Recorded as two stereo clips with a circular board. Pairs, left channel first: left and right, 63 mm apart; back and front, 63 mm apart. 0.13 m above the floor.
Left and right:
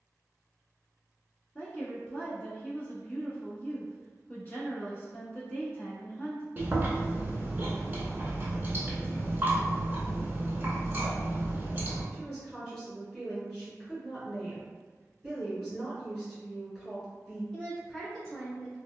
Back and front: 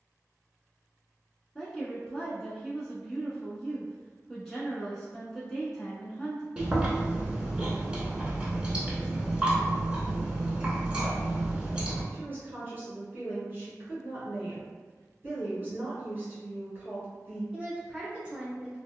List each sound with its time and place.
1.6 s a woman speaking: 105° left, 1.1 m
6.6 s chewing: 65° right, 0.7 m
12.1 s a woman speaking: 15° left, 1.6 m
17.5 s a woman speaking: 20° left, 1.1 m